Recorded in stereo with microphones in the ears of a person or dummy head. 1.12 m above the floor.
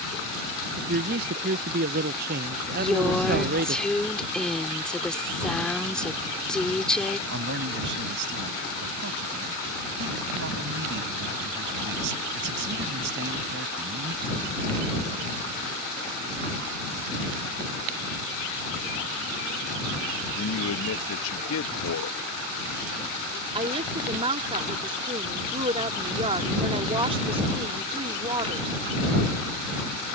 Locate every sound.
0.8 s a man speaking: 50° right (ahead or behind)
2.8 s a woman speaking: 5° left (ahead or behind)
7.3 s a man speaking: 65° right (ahead or behind)
20.4 s a man speaking: 80° left
23.6 s a woman speaking: 30° right (ahead or behind)